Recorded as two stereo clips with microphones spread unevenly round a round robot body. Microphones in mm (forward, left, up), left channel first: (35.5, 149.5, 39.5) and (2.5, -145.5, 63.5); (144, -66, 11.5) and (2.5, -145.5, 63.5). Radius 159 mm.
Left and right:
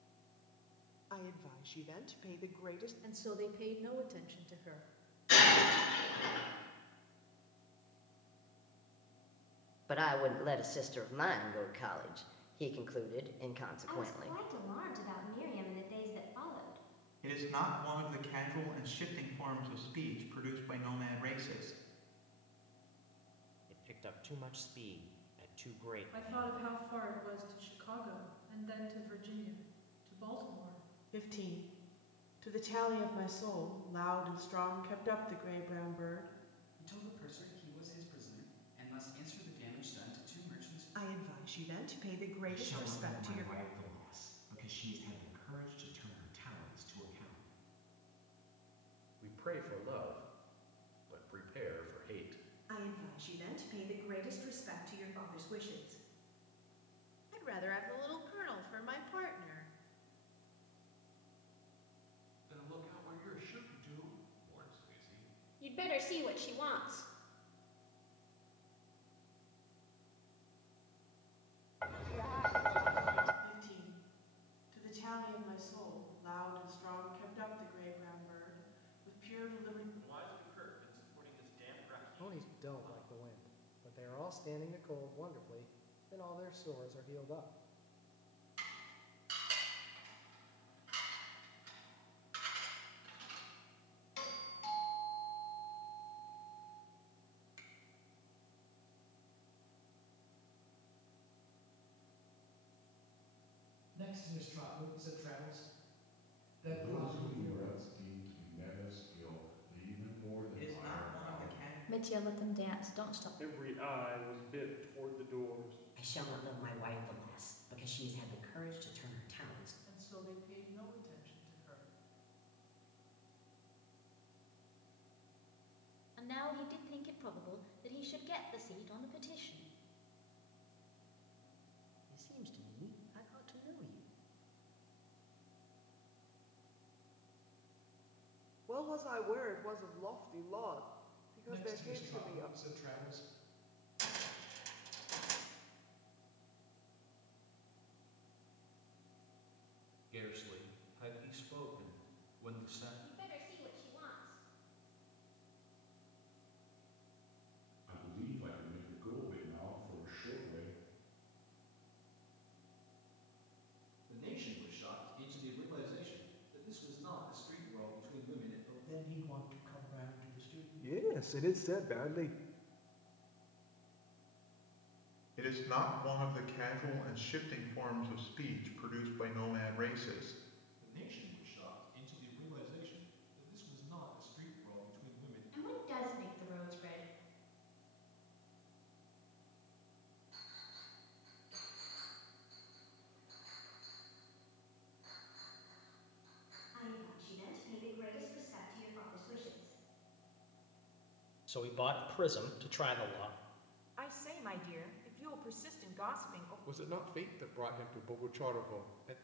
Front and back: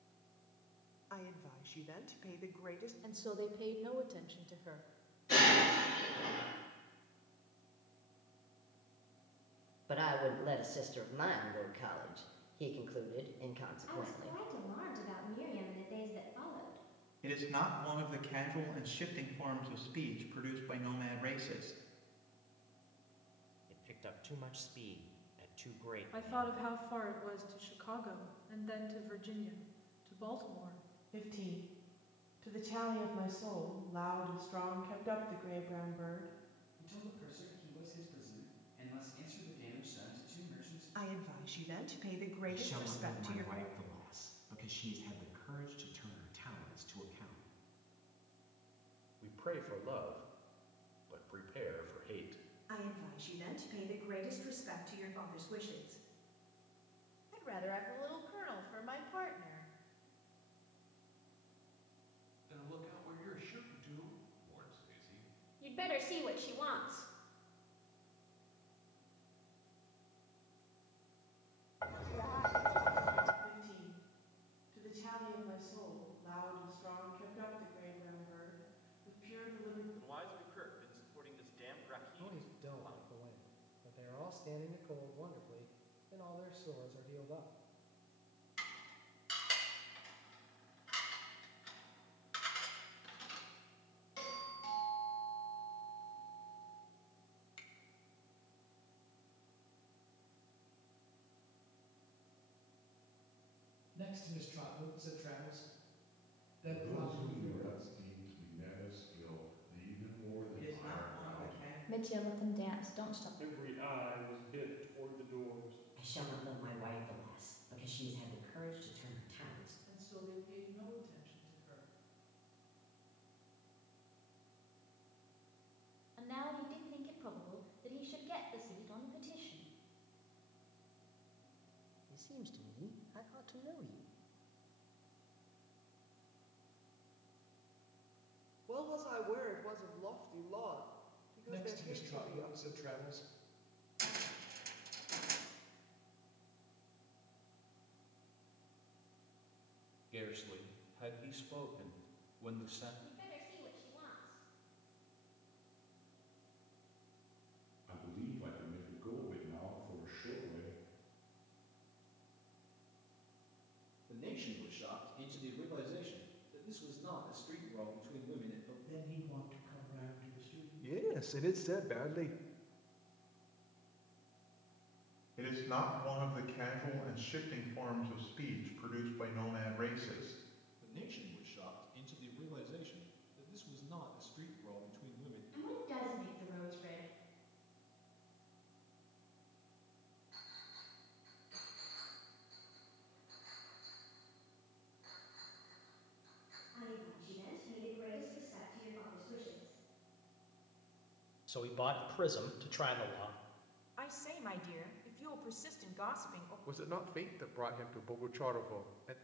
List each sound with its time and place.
1.1 s a woman speaking: 30° left, 0.9 m
3.0 s a woman speaking: 85° right, 1.1 m
5.3 s breaking glass: 100° left, 3 m
9.9 s a woman speaking: 160° left, 1.1 m
13.9 s a woman speaking: 55° left, 3 m
17.2 s a man speaking: 115° right, 2.5 m
23.7 s a man speaking: 140° right, 0.9 m
26.1 s a woman speaking: 55° right, 4 m
31.1 s a woman speaking: 110° left, 1.2 m
36.8 s a man speaking: 105° left, 5.5 m
41.0 s a woman speaking: 145° right, 1.7 m
42.5 s a woman speaking: 75° right, 7.5 m
49.2 s a man speaking: 110° right, 1.4 m
52.7 s a woman speaking: 150° right, 4 m
57.3 s a woman speaking: 75° left, 1.3 m
62.5 s a man speaking: 145° right, 4 m
65.6 s a woman speaking: 55° left, 1.6 m
71.8 s tapping: 5° left, 0.7 m
73.4 s a woman speaking: 105° left, 4 m
80.0 s a man speaking: 60° right, 5 m
82.2 s a man speaking: 145° left, 0.9 m
88.6 s dishes clattering: 55° right, 3 m
94.2 s a doorbell: 85° left, 3.5 m
97.6 s a finger snap: 20° right, 2 m
104.0 s a man speaking: 135° right, 4.5 m
106.7 s a man speaking: 155° left, 6 m
110.5 s a man speaking: 105° left, 6 m
111.9 s a woman speaking: 60° left, 1.7 m
113.4 s a man speaking: 170° left, 1.6 m
116.0 s a woman speaking: 140° left, 2.5 m
119.9 s a woman speaking: 165° left, 4 m
126.2 s a woman speaking: 115° left, 1.5 m
132.1 s a man speaking: 75° right, 1.2 m
138.7 s a woman speaking: straight behind, 0.8 m
141.5 s a man speaking: 130° right, 6.5 m
144.0 s a cupboard door: 115° right, 0.8 m
150.1 s a man speaking: 95° right, 1.9 m
153.0 s a woman speaking: 55° left, 1.8 m
157.9 s a man speaking: 140° right, 4.5 m
164.1 s a man speaking: 120° right, 3.5 m
168.9 s a man speaking: 155° left, 4 m
170.8 s a man speaking: 30° left, 1.0 m
175.4 s a man speaking: 80° left, 1.7 m
180.8 s a man speaking: 95° right, 7 m
185.5 s a woman speaking: 75° left, 7 m
190.3 s a clink: 165° right, 7 m
196.7 s a woman speaking: 120° left, 4 m
201.5 s a man speaking: 30° left, 1.2 m
204.0 s a woman speaking: 10° right, 1.6 m
206.7 s a man speaking: 45° right, 1.0 m